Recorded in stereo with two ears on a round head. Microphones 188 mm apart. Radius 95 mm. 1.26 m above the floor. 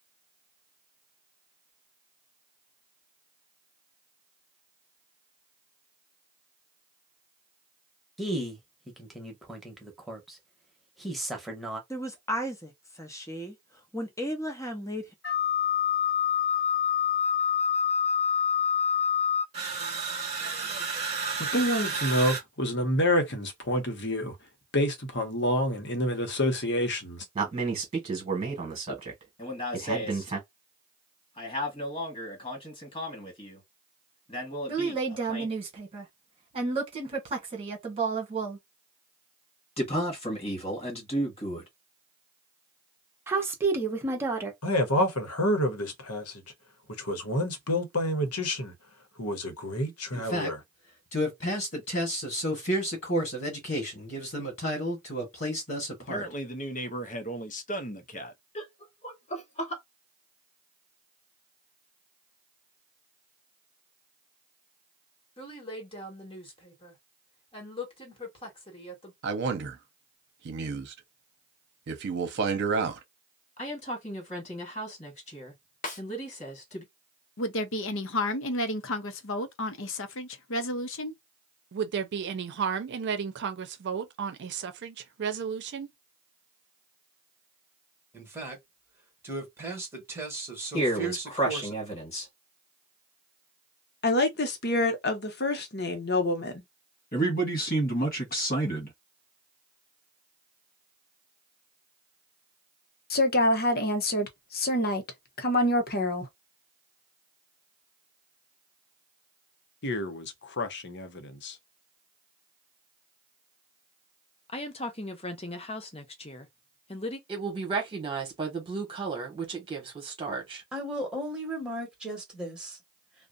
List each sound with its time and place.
8.2 s a man speaking: centre (ahead or behind), 0.7 m
11.9 s a woman speaking: 15° left (ahead or behind), 0.6 m
15.2 s a flute: 55° left (ahead or behind), 0.9 m
19.5 s crushing: 30° right (ahead or behind), 1.6 m
21.4 s a man speaking: 55° left (ahead or behind), 0.8 m
27.4 s a man speaking: 25° right (ahead or behind), 1.5 m
29.4 s a man speaking: 30° left (ahead or behind), 1.6 m
34.7 s a woman speaking: 30° right (ahead or behind), 1.5 m
39.8 s a man speaking: 30° left (ahead or behind), 1.5 m
43.3 s a woman speaking: 10° right (ahead or behind), 0.9 m
44.6 s a man speaking: 80° left, 0.8 m
50.1 s a man speaking: 50° left (ahead or behind), 1.2 m
56.0 s a man speaking: 40° left (ahead or behind), 0.6 m
58.5 s laughter: 35° left (ahead or behind), 0.8 m
65.4 s a woman speaking: 25° left (ahead or behind), 1.3 m
69.2 s a man speaking: 55° right (ahead or behind), 0.8 m
73.6 s a woman speaking: 35° left (ahead or behind), 1.5 m
75.8 s a snare drum: 40° left (ahead or behind), 0.6 m
77.4 s a woman speaking: 65° left (ahead or behind), 0.5 m
81.7 s a woman speaking: 55° right (ahead or behind), 0.6 m
88.1 s a man speaking: 15° right (ahead or behind), 1.3 m
90.7 s a man speaking: 30° left (ahead or behind), 1.5 m
94.0 s a woman speaking: 50° left (ahead or behind), 0.7 m
97.1 s a man speaking: 45° left (ahead or behind), 1.2 m
103.1 s a woman speaking: 50° left (ahead or behind), 0.7 m
109.8 s a man speaking: 55° left (ahead or behind), 0.6 m
114.5 s a woman speaking: 30° left (ahead or behind), 0.5 m
117.3 s a woman speaking: 25° right (ahead or behind), 1.3 m
120.7 s a woman speaking: 5° right (ahead or behind), 1.3 m